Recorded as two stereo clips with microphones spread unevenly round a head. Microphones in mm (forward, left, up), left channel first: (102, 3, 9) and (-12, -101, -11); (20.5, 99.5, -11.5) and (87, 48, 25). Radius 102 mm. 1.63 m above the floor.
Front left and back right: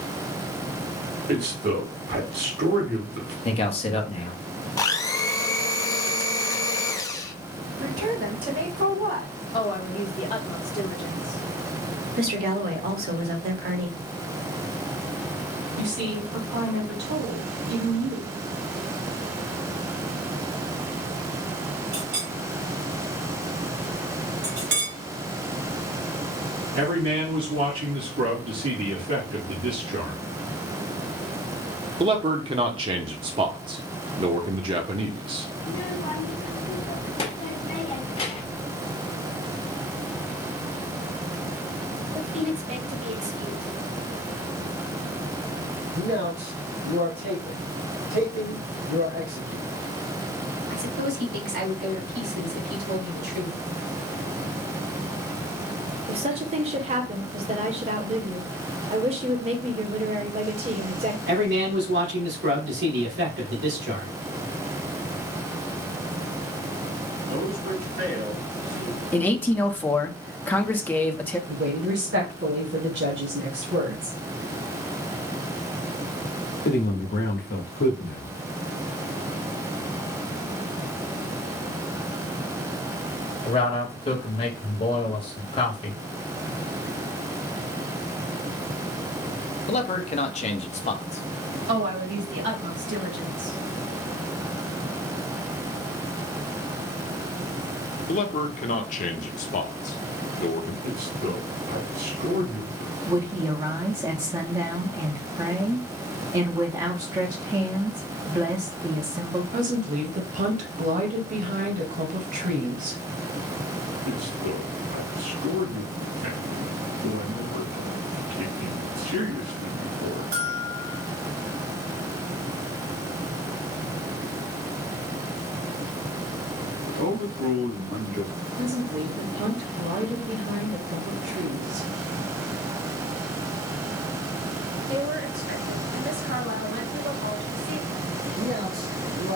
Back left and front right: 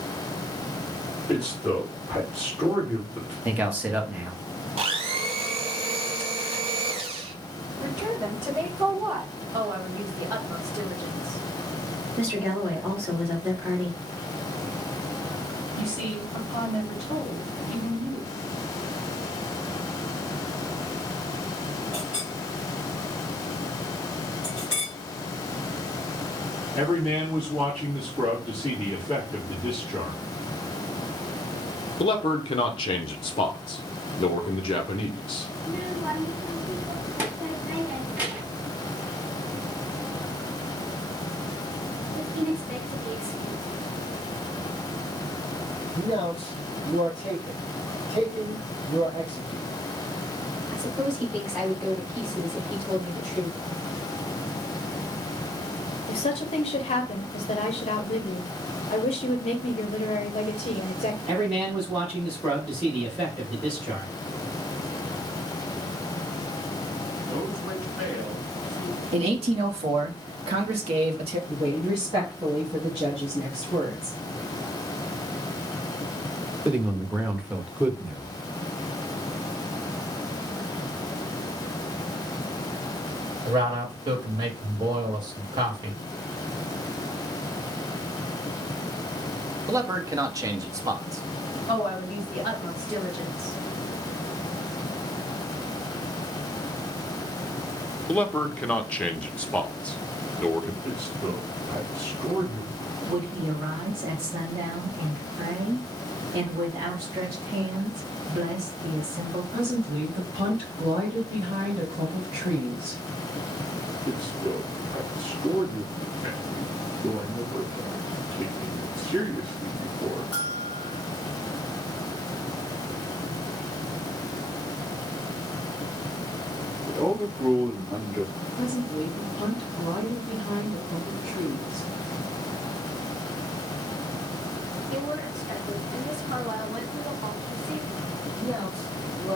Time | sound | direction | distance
1.3 | a man speaking | 125° right | 1.6 m
3.5 | a man speaking | 10° left | 0.9 m
4.8 | a blender | 30° right | 0.6 m
7.8 | a woman speaking | 155° right | 3 m
9.5 | a woman speaking | 10° right | 1.0 m
12.2 | a woman speaking | 115° right | 1.4 m
15.8 | a woman speaking | 145° right | 2 m
21.9 | a clink | 135° right | 2.5 m
26.8 | a man speaking | 115° right | 1.2 m
32.0 | a man speaking | 170° left | 0.6 m
35.6 | a child speaking | 5° left | 1.4 m
42.1 | a woman speaking | 90° right | 1.1 m
46.0 | a man speaking | straight behind | 0.8 m
50.7 | a woman speaking | 125° right | 1.8 m
56.1 | a woman speaking | 165° left | 0.6 m
61.3 | a man speaking | 135° right | 1.9 m
67.3 | a man speaking | 125° right | 3 m
69.1 | a man speaking | 40° right | 0.6 m
71.5 | a woman speaking | 150° right | 2 m
76.7 | a man speaking | 30° left | 1.2 m
83.5 | a man speaking | 15° right | 1.2 m
89.7 | a man speaking | straight ahead | 0.9 m
91.7 | a woman speaking | 145° right | 3 m
98.1 | a man speaking | 50° left | 0.7 m
100.8 | a man speaking | 115° right | 2.0 m
103.1 | a woman speaking | 70° right | 0.7 m
109.5 | a woman speaking | 100° right | 1.3 m
114.0 | a man speaking | 155° right | 2.5 m
120.3 | a bell | 125° right | 1.4 m
126.9 | a man speaking | 130° right | 1.8 m
128.6 | a woman speaking | 155° right | 2.0 m
134.9 | a woman speaking | 165° right | 1.4 m
138.3 | a man speaking | 120° right | 2.5 m